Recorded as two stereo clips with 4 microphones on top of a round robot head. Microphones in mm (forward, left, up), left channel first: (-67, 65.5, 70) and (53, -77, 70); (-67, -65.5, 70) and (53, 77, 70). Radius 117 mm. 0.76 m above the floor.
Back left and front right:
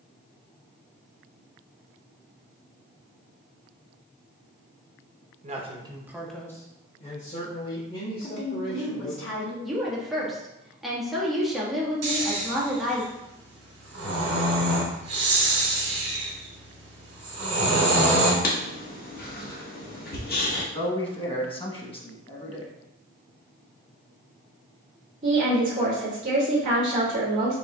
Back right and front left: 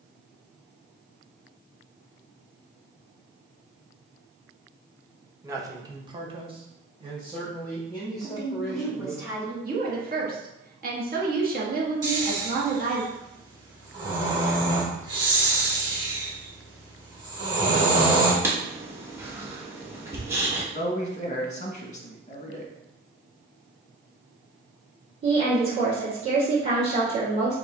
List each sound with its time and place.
5.4 s a man speaking: 20° right, 1.1 m; by 9.2 s 120° left, 2.5 m
8.2 s a woman speaking: 125° left, 1.9 m
9.6 s a woman speaking: 40° left, 1.4 m
12.0 s snoring: 20° right, 2.5 m
18.4 s writing: 125° left, 1.4 m
20.7 s a man speaking: 175° right, 1.2 m
25.2 s a woman speaking: 5° right, 2.5 m